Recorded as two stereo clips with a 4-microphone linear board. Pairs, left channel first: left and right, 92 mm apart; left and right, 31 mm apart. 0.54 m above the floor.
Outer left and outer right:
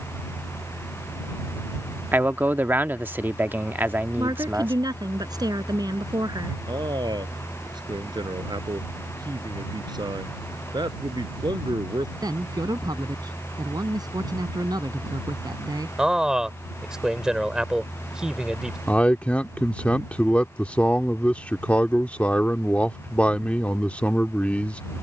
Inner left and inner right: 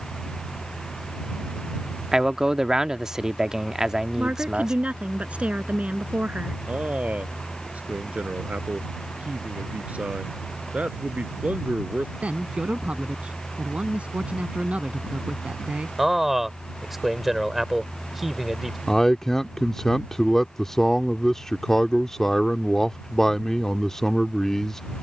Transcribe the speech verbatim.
I will go the round of the city begging as I needs Margaret must. Margaret could do nothing but stare at the man before her. Ah, exclaimed General Apple, seizing a deep sigh. That will be plunder worth... Then Fyodor Pavlovich had one misfortune after another to put up with that day. Ah, exclaimed General Apple, heaving a deep... I can't consent to let the song of this Chicago siren waft by me on the summer breeze.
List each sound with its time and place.
2.1 s a man speaking: 20° right (ahead or behind)
4.2 s a woman speaking: 50° right (ahead or behind)
6.7 s a man speaking: 55° right (ahead or behind)
12.2 s a man speaking: 50° right (ahead or behind)
16.0 s a man speaking: 10° right (ahead or behind)
18.9 s a man speaking: 15° left (ahead or behind)